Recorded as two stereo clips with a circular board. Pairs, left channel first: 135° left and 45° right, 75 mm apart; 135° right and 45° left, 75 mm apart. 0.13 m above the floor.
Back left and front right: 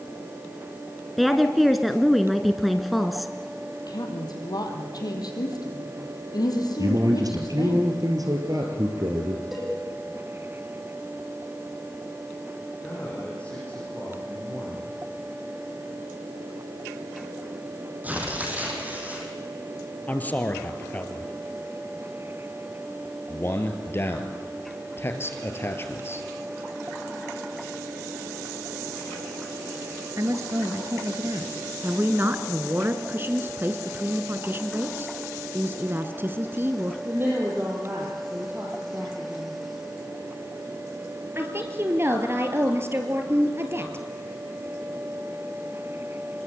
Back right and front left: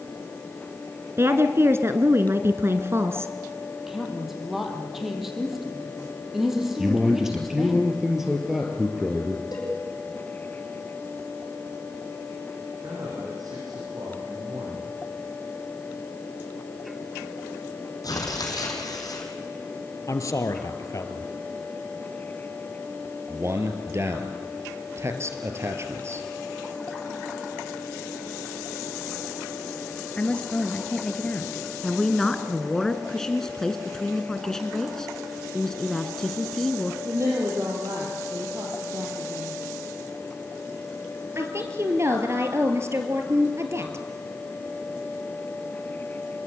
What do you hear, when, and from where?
1.2 s a woman speaking: 45° left, 1.3 m
3.9 s a woman speaking: 130° left, 4 m
6.8 s a man speaking: 40° right, 3 m
9.5 s a cowbell: 130° right, 5.5 m
12.8 s a man speaking: 65° left, 7.5 m
18.0 s tearing paper: 110° right, 4.5 m
20.1 s a man speaking: 165° right, 2 m
23.3 s a man speaking: 85° left, 2.5 m
30.2 s a woman speaking: 65° right, 1.8 m
31.8 s a woman speaking: 60° right, 1.2 m
37.0 s a woman speaking: 5° left, 4.5 m
41.4 s a woman speaking: straight ahead, 2.5 m